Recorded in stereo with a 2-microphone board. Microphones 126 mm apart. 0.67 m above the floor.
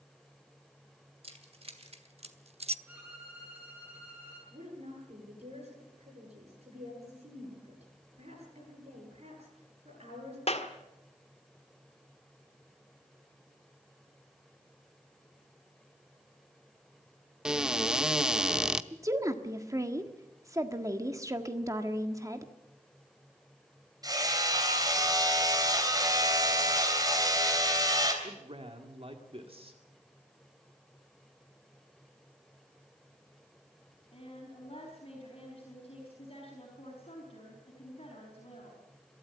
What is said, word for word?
Do not be afraid, said the lady, stroking Dotterine's head. It ran like this. And unless Major Anderson takes possession of Fort Sumter, the Confederates will.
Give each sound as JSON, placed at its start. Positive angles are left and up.
{"t": 1.2, "sound": "keys jangling", "side_deg": -50, "distance_m": 2.5}
{"t": 2.9, "sound": "a violin", "side_deg": -15, "distance_m": 8.5}
{"t": 4.5, "sound": "a woman speaking", "side_deg": -55, "distance_m": 10.0}
{"t": 10.5, "sound": "a clap", "side_deg": 55, "distance_m": 1.5}
{"t": 17.4, "sound": "a cupboard door", "side_deg": -5, "distance_m": 0.6}
{"t": 18.9, "sound": "a woman speaking", "side_deg": -25, "distance_m": 1.5}
{"t": 24.0, "sound": "hammering", "side_deg": -30, "distance_m": 3.0}
{"t": 28.2, "sound": "a man speaking", "side_deg": -50, "distance_m": 2.0}
{"t": 34.1, "sound": "a woman speaking", "side_deg": 50, "distance_m": 5.0}